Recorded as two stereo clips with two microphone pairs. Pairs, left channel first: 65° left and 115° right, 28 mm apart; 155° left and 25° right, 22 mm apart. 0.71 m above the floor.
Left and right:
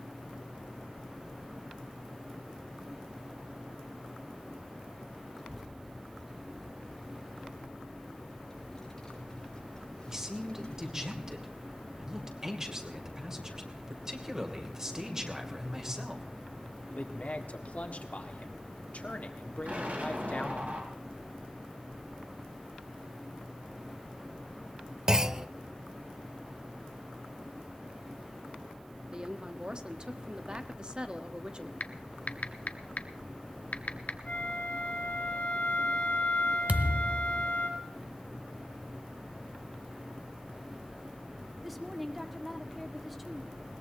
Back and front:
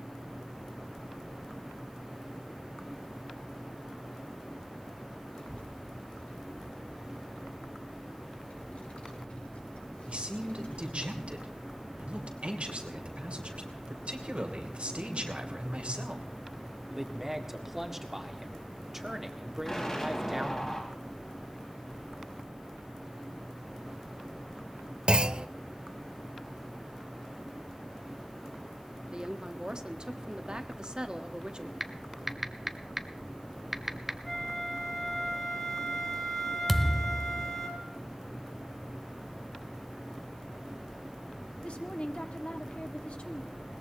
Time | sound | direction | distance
5.3 | a child speaking | 160° left | 6 m
10.1 | a man speaking | 40° right | 2.5 m
16.9 | a man speaking | 45° left | 1.6 m
19.6 | an explosion | 135° right | 3.5 m
25.1 | a clunk | 50° right | 0.5 m
29.1 | a woman speaking | 60° right | 1.1 m
31.8 | typing on a keyboard | 55° left | 0.9 m
34.2 | a flute | 85° left | 3.5 m
36.7 | a thud | 125° right | 0.9 m
41.6 | a woman speaking | 160° left | 1.6 m